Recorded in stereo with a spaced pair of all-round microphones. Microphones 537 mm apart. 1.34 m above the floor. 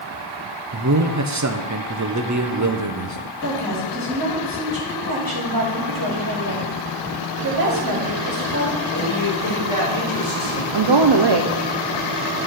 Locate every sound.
0.7 s a man speaking: 35° right (ahead or behind), 0.7 m
3.4 s a woman speaking: 40° right (ahead or behind), 2 m
8.9 s a man speaking: 35° left (ahead or behind), 1.8 m
10.7 s a woman speaking: 50° right (ahead or behind), 0.5 m